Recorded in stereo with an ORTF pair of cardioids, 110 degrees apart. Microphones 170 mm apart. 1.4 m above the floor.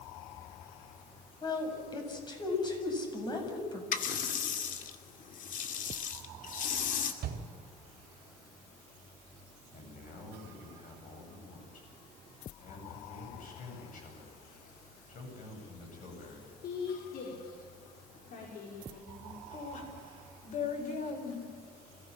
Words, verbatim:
Well, it's too, too splendid for me. And now that you have all you want, and we understand each other, jump down from the Tilbury. He did it, cried Baby. Oh, there again.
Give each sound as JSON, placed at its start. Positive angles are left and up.
{"t": 1.4, "sound": "a woman speaking", "azimuth_deg": 25, "distance_m": 7.5}
{"t": 3.9, "sound": "a running tap", "azimuth_deg": 55, "distance_m": 2.5}
{"t": 7.2, "sound": "a shout", "azimuth_deg": -65, "distance_m": 3.5}
{"t": 9.7, "sound": "a man speaking", "azimuth_deg": 50, "distance_m": 9.5}
{"t": 16.6, "sound": "a woman speaking", "azimuth_deg": 65, "distance_m": 4.5}
{"t": 19.5, "sound": "a woman speaking", "azimuth_deg": 50, "distance_m": 6.5}